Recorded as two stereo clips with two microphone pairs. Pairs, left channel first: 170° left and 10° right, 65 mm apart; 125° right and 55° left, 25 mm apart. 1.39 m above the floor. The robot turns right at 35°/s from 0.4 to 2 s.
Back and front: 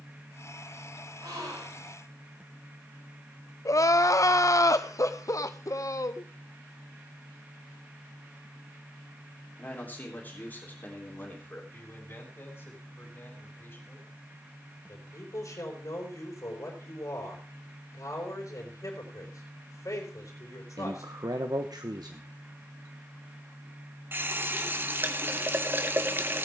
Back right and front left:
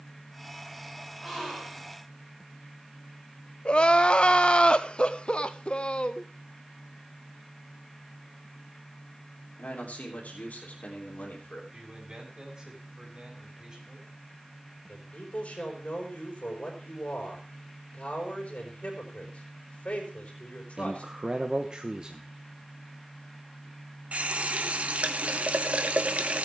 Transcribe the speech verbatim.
I don't see much use of spending the money for it. You invent that, said Ferdinand impatiently. The people shall know you for what you are, cowards and hypocrites, faithless to your trust. Incredible treason.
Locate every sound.
1.2 s a gasp: 45° right, 7 m; by 2.0 s 15° right, 7 m
3.6 s crying: 165° right, 0.6 m
9.6 s a man speaking: 130° right, 3.5 m
11.7 s a man speaking: 110° left, 4 m
14.9 s a man speaking: 155° right, 4.5 m
20.8 s a man speaking: straight ahead, 1.0 m
24.1 s a running tap: 40° left, 0.9 m